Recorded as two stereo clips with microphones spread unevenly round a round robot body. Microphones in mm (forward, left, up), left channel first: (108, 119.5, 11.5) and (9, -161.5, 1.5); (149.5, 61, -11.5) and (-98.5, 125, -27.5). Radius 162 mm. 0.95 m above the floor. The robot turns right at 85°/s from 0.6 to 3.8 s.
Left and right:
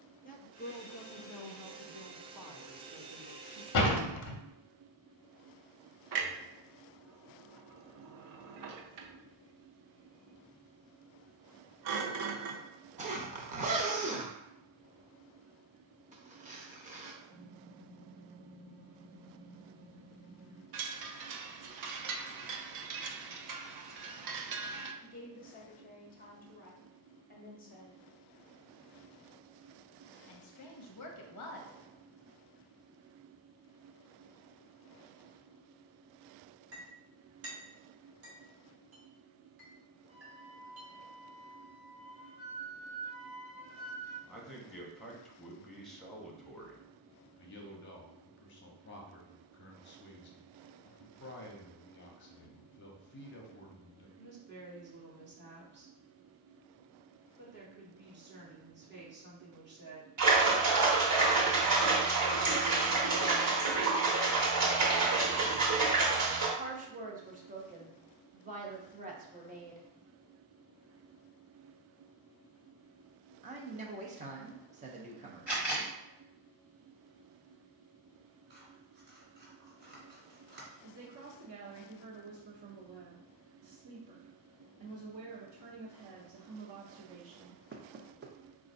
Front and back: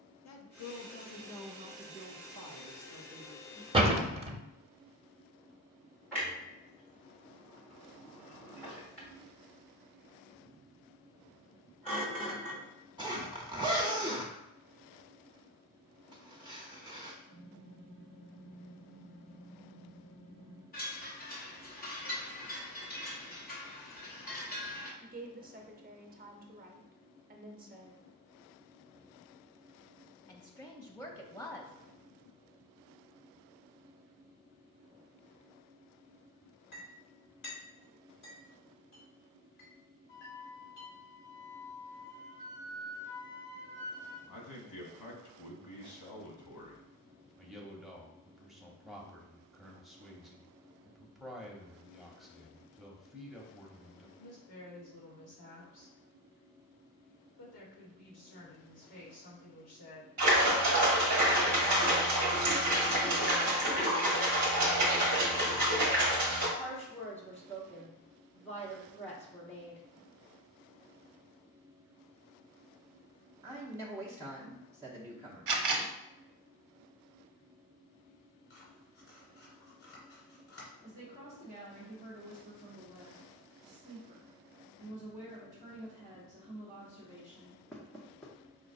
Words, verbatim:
That girl doesn't know how to build fires, does she? He gave the secretary time to write, and then said, "And strange work it was." I think the effect would be salutary. A yellow dog, the personal property of Colonel Swayze, a proprietor of the Oxdale, fell feet upward into... Just bear these little mishaps. But there could be discerned in his face something which said... Harsh words were spoken. Violent threats were made. "I never waste time," said the newcomer. As they crossed the gallery, he heard a whisper from below, "Sleeper," and was aware of a turning of heads, a hum of observation.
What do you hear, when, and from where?
0.2 s a woman speaking: 5° left, 0.8 m; by 3.6 s 95° right, 0.8 m
3.7 s a door slam: 95° left, 0.7 m; by 4.4 s 100° left, 0.7 m
6.1 s a clunk: 100° right, 0.9 m
13.0 s a zipper: 135° right, 0.6 m
17.3 s typing on a keyboard: 90° right, 1.3 m
20.7 s a chime: 80° right, 0.8 m
25.0 s a woman speaking: 125° left, 0.8 m
30.3 s a woman speaking: 70° left, 0.6 m
36.7 s a clink: 60° right, 2.5 m
40.1 s a flute: 40° right, 1.6 m
44.3 s a man speaking: 20° right, 1.4 m
47.4 s a man speaking: 85° left, 0.8 m
54.2 s a woman speaking: 50° right, 2 m
60.2 s a splash: 155° right, 1.1 m
66.6 s a woman speaking: 100° right, 0.9 m
73.4 s a man speaking: 135° right, 0.7 m
75.5 s a camera shutter: 165° left, 0.7 m
78.5 s scissors: 55° right, 2 m
80.8 s a woman speaking: 140° right, 1.0 m
87.7 s knocking: 110° right, 0.6 m